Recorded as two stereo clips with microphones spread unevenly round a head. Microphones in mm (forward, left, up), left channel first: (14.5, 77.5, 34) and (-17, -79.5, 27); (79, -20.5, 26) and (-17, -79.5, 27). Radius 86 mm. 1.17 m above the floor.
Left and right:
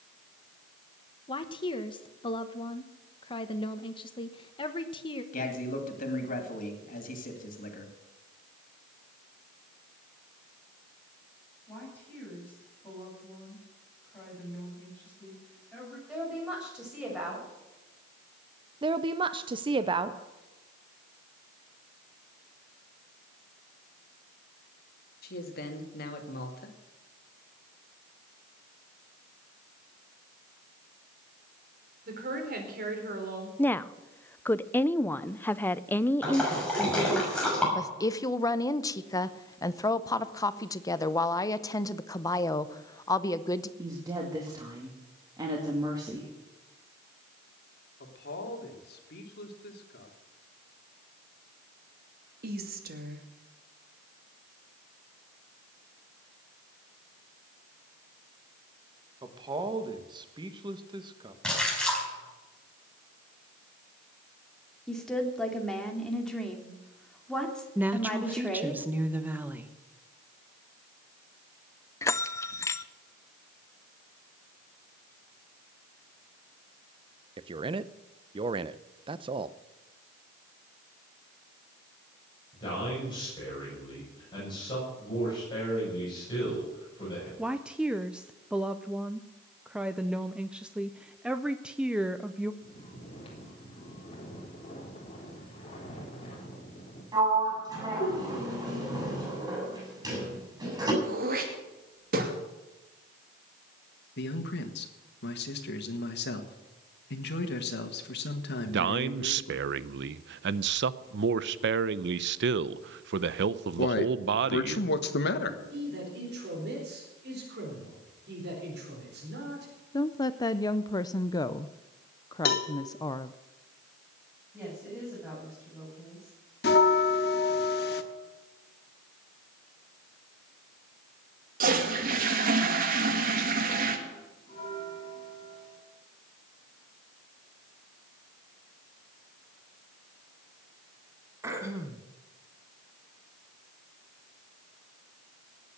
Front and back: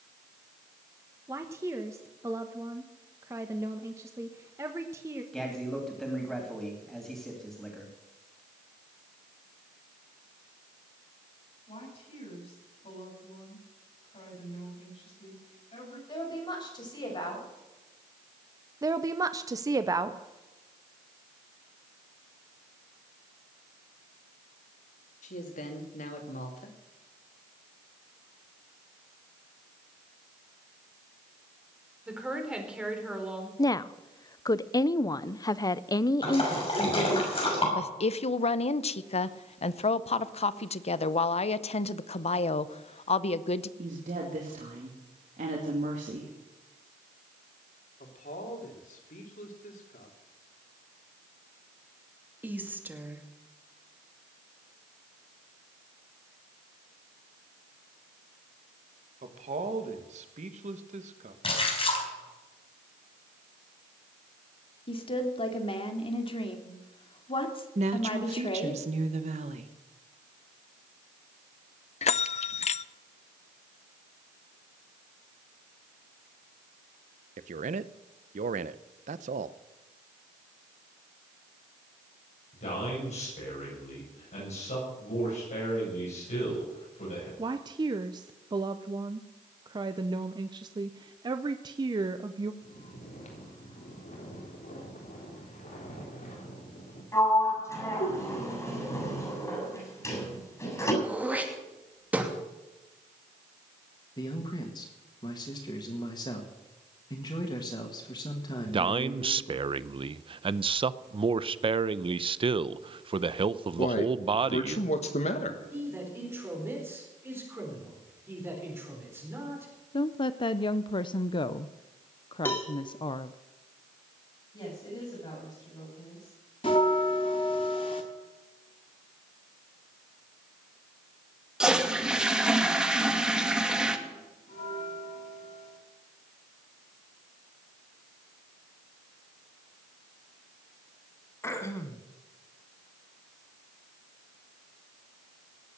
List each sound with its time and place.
1.3 s a woman speaking: 140° left, 1.1 m
5.3 s a man speaking: 120° left, 2.5 m
11.7 s a woman speaking: straight ahead, 9 m
16.1 s a woman speaking: 15° right, 7.5 m
18.8 s a woman speaking: 120° right, 0.7 m
25.2 s a man speaking: 50° left, 2.5 m
32.1 s a woman speaking: 70° right, 4 m
33.6 s a woman speaking: 5° left, 0.5 m
36.2 s a splash: 5° right, 6.5 m
37.8 s a woman speaking: 10° left, 0.7 m
43.8 s a woman speaking: 170° right, 2 m
48.0 s a man speaking: 50° left, 3 m
52.4 s a woman speaking: 75° right, 2.5 m
59.2 s a man speaking: 165° right, 1.6 m
61.4 s a splash: 5° right, 4 m
64.9 s a woman speaking: 10° right, 2.5 m
67.8 s a woman speaking: straight behind, 1.2 m
72.0 s a bell: 5° left, 0.5 m
77.4 s a man speaking: 160° right, 0.6 m
82.5 s a man speaking: 15° left, 7.5 m
87.4 s a woman speaking: straight behind, 0.6 m
92.6 s snoring: 20° left, 4 m
97.1 s a sliding door: 35° right, 7 m
101.0 s throat clearing: 75° right, 2.5 m
104.2 s a man speaking: 90° left, 1.7 m
108.7 s a man speaking: 105° right, 0.7 m
113.8 s a man speaking: 65° left, 1.4 m
115.7 s a man speaking: 80° right, 4.5 m
119.9 s a woman speaking: 20° left, 0.6 m
122.5 s a cowbell: 110° left, 2 m
124.5 s a woman speaking: 15° right, 7.5 m
126.6 s a bell: 85° left, 1.0 m
131.6 s a toilet flushing: 65° right, 1.9 m
134.5 s a bell: 15° left, 8 m
141.4 s throat clearing: 30° right, 1.5 m